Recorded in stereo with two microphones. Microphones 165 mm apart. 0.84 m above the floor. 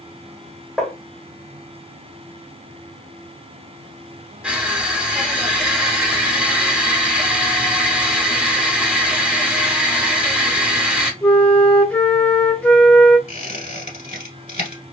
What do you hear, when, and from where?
0.8 s tapping: centre (ahead or behind), 0.8 m
4.4 s crushing: 5° right (ahead or behind), 0.8 m
11.2 s a flute: 10° left (ahead or behind), 0.6 m
13.3 s a squeak: 45° left (ahead or behind), 1.4 m